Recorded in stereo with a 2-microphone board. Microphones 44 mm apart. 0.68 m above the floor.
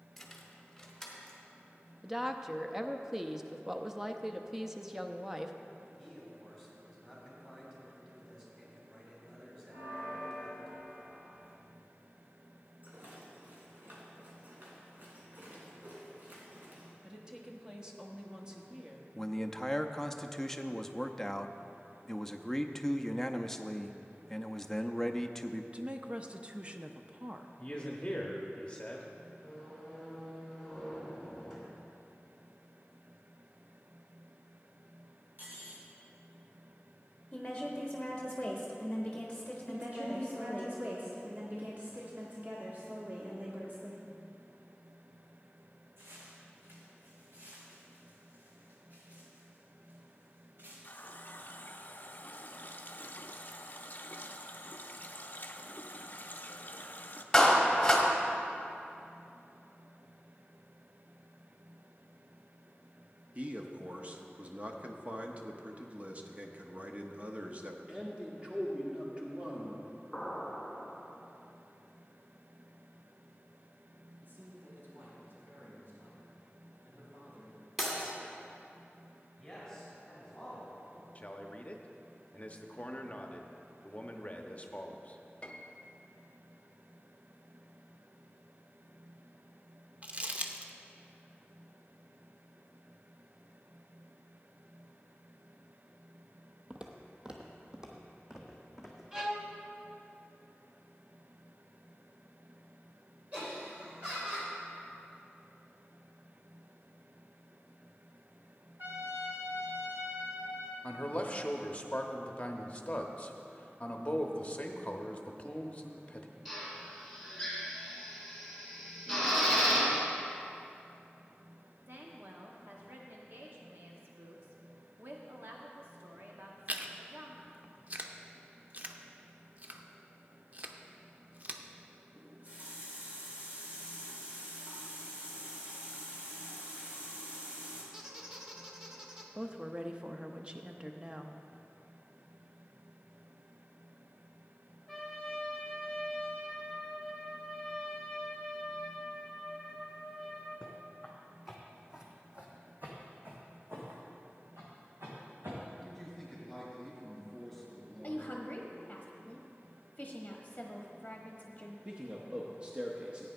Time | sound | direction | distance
0.2 | keys jangling | 5° left (ahead or behind) | 1.1 m
2.0 | a woman speaking | 10° right (ahead or behind) | 0.5 m
6.0 | a man speaking | 10° right (ahead or behind) | 3.5 m
9.7 | a bell | 60° right (ahead or behind) | 2 m
12.8 | a rattle | 50° right (ahead or behind) | 2.5 m
17.0 | a woman speaking | 15° right (ahead or behind) | 1.2 m
19.1 | a man speaking | 10° left (ahead or behind) | 0.5 m
25.7 | a woman speaking | 25° right (ahead or behind) | 0.5 m
27.6 | a man speaking | 25° left (ahead or behind) | 0.9 m
29.4 | a squeak | centre (ahead or behind) | 2 m
35.4 | cutlery clinking | 50° right (ahead or behind) | 2.5 m
37.3 | a woman speaking | 10° left (ahead or behind) | 1.3 m
39.7 | a woman speaking | 45° right (ahead or behind) | 1.3 m
46.0 | footsteps | 70° right (ahead or behind) | 3 m
50.8 | a running tap | 45° left (ahead or behind) | 0.6 m
57.3 | a clap | 15° left (ahead or behind) | 1.5 m
63.4 | a man speaking | 30° right (ahead or behind) | 0.8 m
67.9 | a man speaking | 25° right (ahead or behind) | 1.9 m
70.1 | an explosion | 5° left (ahead or behind) | 1.4 m
74.2 | a man speaking | 55° right (ahead or behind) | 3 m
77.8 | breaking glass | 10° right (ahead or behind) | 2.5 m
79.4 | a man speaking | 10° left (ahead or behind) | 2.5 m
81.2 | a man speaking | 35° left (ahead or behind) | 0.8 m
85.4 | a piano | 30° left (ahead or behind) | 0.8 m
90.0 | crumpling | 35° right (ahead or behind) | 0.7 m
96.7 | footsteps | 25° right (ahead or behind) | 0.9 m
99.1 | a violin | 15° right (ahead or behind) | 0.9 m
103.3 | laughter | 40° right (ahead or behind) | 3 m
108.8 | a trumpet | 60° right (ahead or behind) | 2.5 m
110.8 | a man speaking | 30° left (ahead or behind) | 0.9 m
116.5 | a drill | 5° right (ahead or behind) | 3.5 m
121.9 | a woman speaking | 55° right (ahead or behind) | 1.0 m
126.7 | chewing | 40° right (ahead or behind) | 0.7 m
132.1 | a running tap | 40° right (ahead or behind) | 3 m
137.9 | a squeak | 10° right (ahead or behind) | 1.2 m
139.3 | a woman speaking | 25° right (ahead or behind) | 0.6 m
144.9 | a trumpet | 10° right (ahead or behind) | 3.5 m
150.6 | footsteps | 15° left (ahead or behind) | 2 m
155.8 | a man speaking | centre (ahead or behind) | 4 m
158.0 | a woman speaking | 30° left (ahead or behind) | 1.1 m
161.8 | a man speaking | 25° right (ahead or behind) | 0.8 m